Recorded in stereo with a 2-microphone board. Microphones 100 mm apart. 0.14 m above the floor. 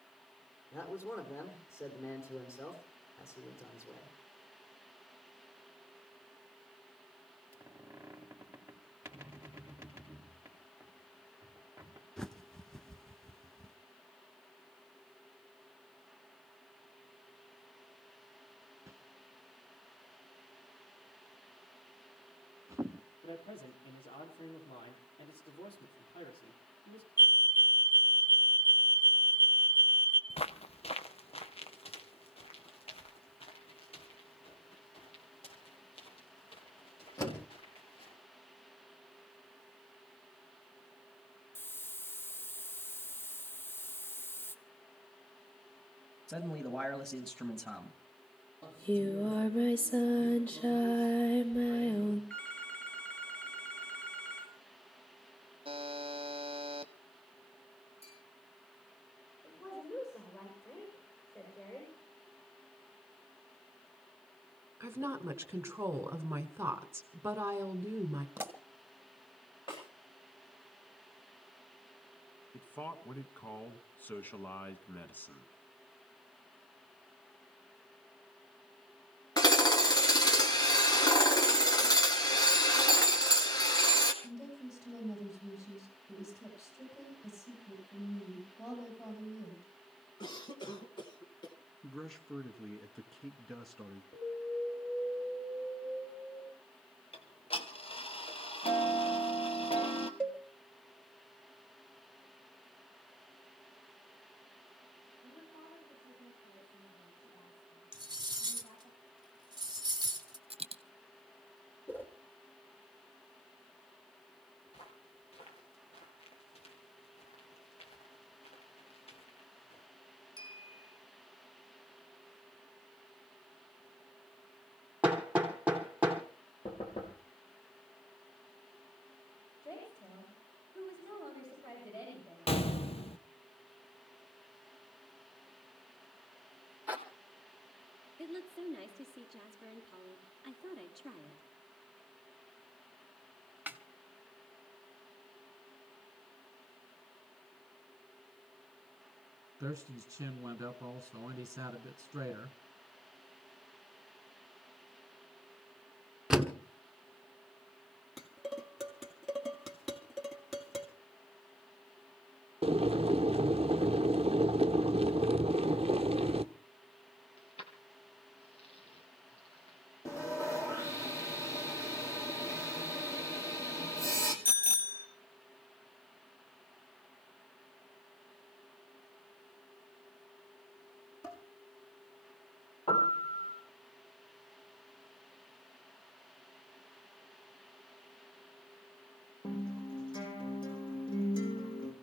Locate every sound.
0.7 s a man speaking: 25° left (ahead or behind), 5 m
7.5 s a squeak: 20° right (ahead or behind), 4 m
12.2 s a bird: 5° left (ahead or behind), 0.8 m
18.9 s a whoosh: 30° right (ahead or behind), 0.7 m
23.2 s a man speaking: 70° left (ahead or behind), 5 m
27.2 s a fire alarm: 20° right (ahead or behind), 2 m
30.3 s footsteps: 70° left (ahead or behind), 0.5 m; by 38.1 s 65° left (ahead or behind), 8.5 m
37.2 s a door slam: 35° left (ahead or behind), 4.5 m
41.5 s a hiss: 20° left (ahead or behind), 0.7 m
46.3 s a man speaking: 5° left (ahead or behind), 2.5 m
48.6 s singing: 20° left (ahead or behind), 4.5 m
52.3 s a phone ringing: 10° left (ahead or behind), 1.6 m
55.6 s a buzzer: 60° right (ahead or behind), 1.2 m
58.0 s a bell: 85° left, 7 m
59.4 s a woman speaking: 30° left (ahead or behind), 8.5 m
64.8 s a woman speaking: 25° right (ahead or behind), 1.2 m
68.4 s a pop: 20° right (ahead or behind), 1.6 m
69.7 s a snare drum: 55° left (ahead or behind), 9.5 m
72.5 s a man speaking: 20° left (ahead or behind), 1.3 m
79.4 s hammering: 40° left (ahead or behind), 1.8 m
84.2 s a woman speaking: 25° left (ahead or behind), 9.5 m
90.2 s a cough: 45° left (ahead or behind), 2.0 m
91.8 s a man speaking: centre (ahead or behind), 1.4 m
94.1 s an alarm: 15° left (ahead or behind), 2.5 m
97.1 s ticking: 70° left (ahead or behind), 1.6 m
100.2 s a cowbell: 10° left (ahead or behind), 4 m
105.2 s a woman speaking: 75° left (ahead or behind), 9.5 m
107.9 s cutlery clinking: 45° right (ahead or behind), 0.9 m
110.5 s a dropped coin: 80° right, 0.8 m
111.9 s a whoosh: 20° left (ahead or behind), 3 m
114.7 s footsteps: 80° left, 5.5 m; by 119.9 s 75° left (ahead or behind), 2.5 m
120.4 s a clink: 50° left (ahead or behind), 1.9 m
125.0 s hammering: 15° right (ahead or behind), 3 m
126.7 s knocking: 65° left (ahead or behind), 5 m
129.6 s a woman speaking: 40° left (ahead or behind), 9 m
132.5 s a gunshot: 75° left (ahead or behind), 1.0 m
136.9 s a zipper: 15° right (ahead or behind), 3 m
138.2 s a woman speaking: centre (ahead or behind), 4 m
143.7 s a snare drum: 20° right (ahead or behind), 0.9 m
149.6 s a man speaking: 30° right (ahead or behind), 1.6 m
156.3 s a door slam: 5° right (ahead or behind), 1.3 m
158.2 s dishes clattering: centre (ahead or behind), 3 m
162.6 s boiling: 80° right, 0.7 m
167.4 s keys jangling: 70° left (ahead or behind), 2 m
170.1 s sawing: 30° left (ahead or behind), 2.5 m
174.4 s a bicycle bell: 15° right (ahead or behind), 2.5 m
181.2 s dishes clattering: 40° left (ahead or behind), 6 m
182.9 s a piano: 75° left (ahead or behind), 3 m
189.4 s a guitar: 50° left (ahead or behind), 6 m